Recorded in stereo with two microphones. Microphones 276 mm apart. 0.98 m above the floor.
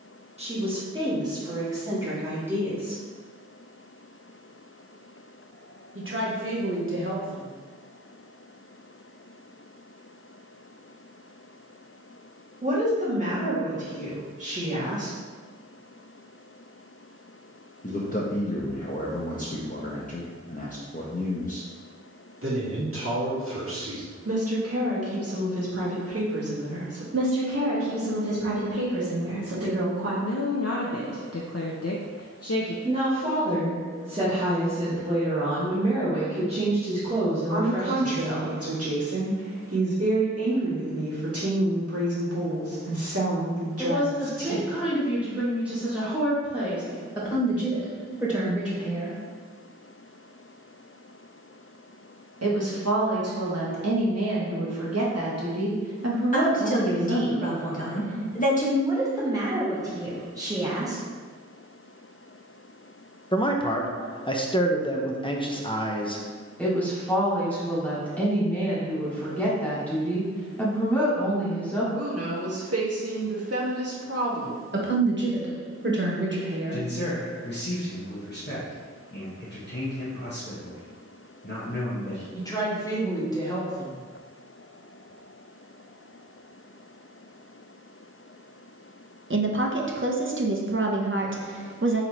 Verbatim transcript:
She was famous for eccentric ideas. He tried feebly to help them. "What is the matter with you?" she asked. He looked up eagerly, however, when Sweetwater entered, and asked what news. Then in intolerable thirst he... Mister Kara keeps some of his private papers in there, said... Mister Kara keeps some of his private papers in there, said the girl quietly. No, not a bit, declared Dick, shaking... Now, Father, said Hyacinth later on, when Merriwig had changed his clothes and refreshed himself. On the contrary, answered Jason, he's very angry with me for taming brazen bulls and souring the giant's teeth. It was very kind of you to bring me to such a horrid place. Upon the gibbet, returned Richard Hare. It was folly to elect any man who would forget that duty and promote... I want to tell you indeed, Ralph Fontaine, that to what is the matter with you, she asked. For my part, I stared at them with anxious eyes. It was folly to elect any man who would forget that duty and promote only his own... Una was facing the feminist problem. Upon the gibbet, returned Richard Hare. Genseric received him with respect and entertained him hospitably, not knowing that he... He tried feebly to help them. In the pocket closest to his throbbing heart was a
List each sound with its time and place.
0.4 s a woman speaking: 20° right (ahead or behind), 1.2 m; by 3.0 s 5° right (ahead or behind), 2.5 m
6.0 s a woman speaking: 45° right (ahead or behind), 1.1 m
12.6 s a woman speaking: 25° right (ahead or behind), 1.9 m
17.8 s a man speaking: 30° left (ahead or behind), 0.6 m
22.4 s a man speaking: 50° right (ahead or behind), 2.0 m
24.2 s a woman speaking: 55° right (ahead or behind), 1.4 m
27.1 s a woman speaking: 55° right (ahead or behind), 1.5 m
30.2 s a woman speaking: 60° left (ahead or behind), 0.5 m
32.9 s a woman speaking: 20° right (ahead or behind), 1.2 m
37.5 s a woman speaking: 55° right (ahead or behind), 1.9 m
43.8 s a woman speaking: 5° right (ahead or behind), 1.2 m
47.1 s a woman speaking: 5° right (ahead or behind), 1.1 m
52.4 s a woman speaking: 60° right (ahead or behind), 1.2 m
56.3 s a woman speaking: 30° left (ahead or behind), 1.3 m
58.8 s a woman speaking: 15° right (ahead or behind), 0.7 m
63.3 s a man speaking: 20° left (ahead or behind), 0.5 m
66.6 s a woman speaking: 5° left (ahead or behind), 1.9 m
71.9 s a woman speaking: 60° right (ahead or behind), 1.4 m
74.7 s a woman speaking: 40° right (ahead or behind), 1.2 m
76.7 s a man speaking: 40° left (ahead or behind), 0.9 m
82.3 s a woman speaking: 15° left (ahead or behind), 1.3 m
89.3 s a woman speaking: 45° right (ahead or behind), 0.7 m